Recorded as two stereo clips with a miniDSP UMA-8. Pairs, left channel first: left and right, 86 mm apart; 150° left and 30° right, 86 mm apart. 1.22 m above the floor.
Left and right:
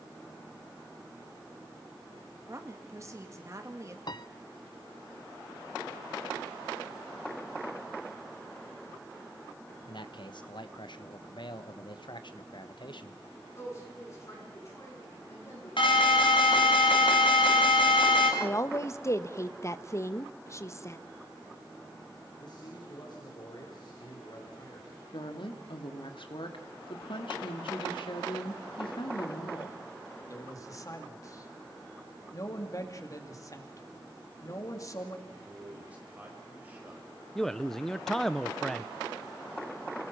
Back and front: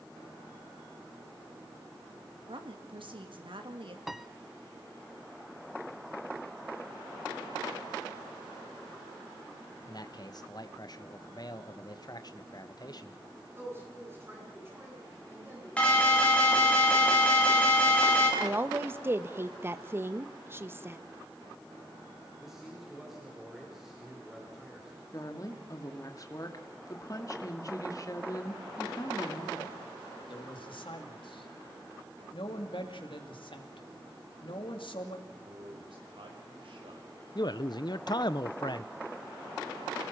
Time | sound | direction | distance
2.5 | a woman speaking | 40° right | 2 m
4.1 | a piano | 60° left | 0.7 m
9.9 | a man speaking | 110° left | 1.1 m
13.6 | a woman speaking | 35° left | 10 m
15.8 | an alarm | 75° left | 4 m
18.4 | a woman speaking | 35° left | 0.9 m
22.4 | a man speaking | 55° left | 5 m
25.1 | a woman speaking | 105° left | 2.5 m
30.3 | a man speaking | 140° left | 2.5 m
35.3 | a man speaking | 15° right | 6 m
37.4 | a man speaking | 175° left | 0.5 m